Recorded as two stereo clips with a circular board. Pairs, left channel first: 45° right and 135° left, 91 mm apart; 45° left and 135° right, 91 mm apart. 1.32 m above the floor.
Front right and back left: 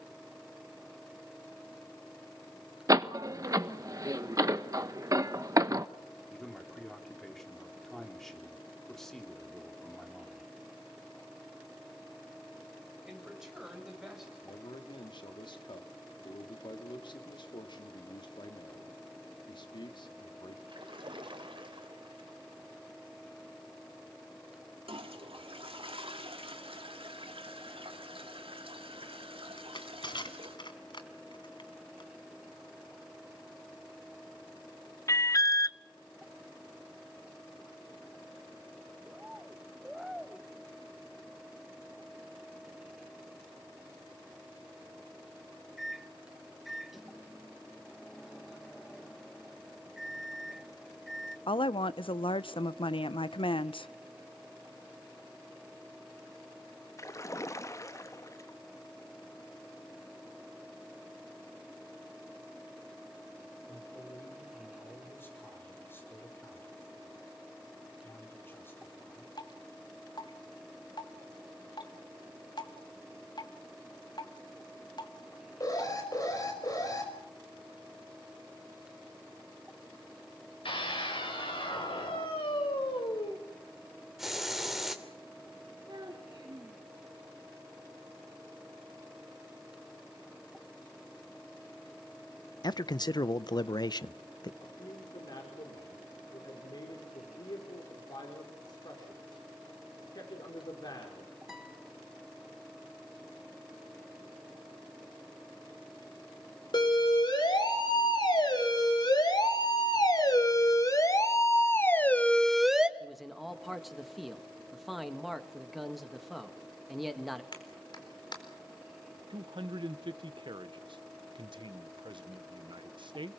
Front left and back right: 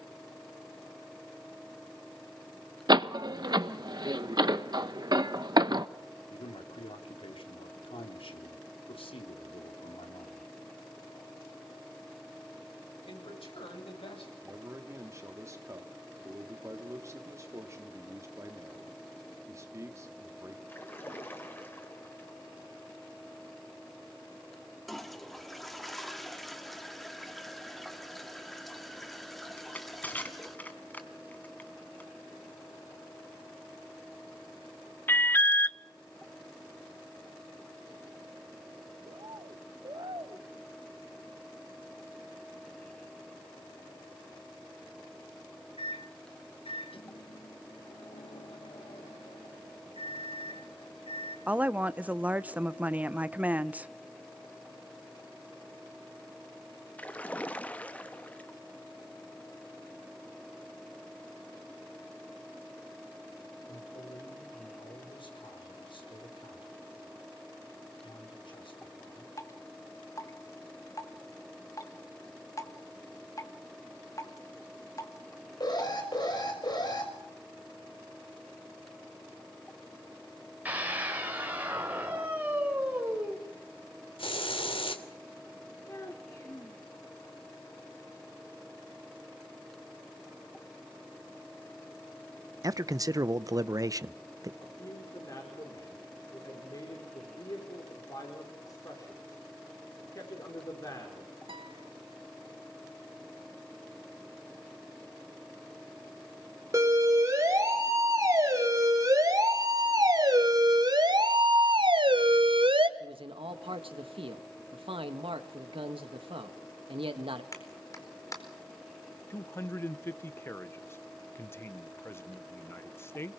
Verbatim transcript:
Then my preoccupation with the time machine proceeded a little from my mind. In return, the best. Never again shall this cup, filled by the lips of misfortune, be used by man. He speaks and breaks. All I want is a large sum of money at my command. After considerable deliberation, the used the natural light, which had made it the vehicle of violent expressions, kept it under the ban. It was in all parts of the field, a fine mark for the guns of the foe, and yet not. two hundred fifty carriages containing the President of the United States,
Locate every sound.
2.9 s a door slam: 175° right, 0.9 m
6.3 s a man speaking: 40° left, 3.5 m
13.1 s a man speaking: 50° left, 7.5 m
14.4 s a man speaking: 80° right, 2.5 m
20.7 s a splash: 110° left, 3 m
24.9 s a toilet flushing: 135° left, 2 m
29.6 s crushing: 25° right, 2.5 m
35.1 s an alarm: 10° right, 0.5 m
39.1 s a bird: 145° right, 1.2 m
45.8 s a microwave: 50° left, 1.5 m
51.5 s a woman speaking: 60° right, 0.9 m
57.0 s a splash: 15° right, 0.7 m
63.7 s a man speaking: 20° left, 6 m
69.4 s dripping: 10° right, 1.8 m
75.6 s an alarm: 5° left, 6 m
80.7 s a scream: 65° right, 5 m
84.2 s a hiss: 50° left, 2.5 m
85.9 s a child speaking: 100° left, 1.8 m
92.6 s a man speaking: 85° right, 0.7 m
94.6 s a man speaking: 5° right, 5 m
101.5 s a guitar: 140° right, 4.5 m
106.7 s a siren: 80° right, 5 m; by 112.9 s 145° right, 1.0 m
113.0 s a man speaking: 135° right, 2 m
117.5 s a clap: 10° right, 4 m
119.3 s a man speaking: 110° left, 1.0 m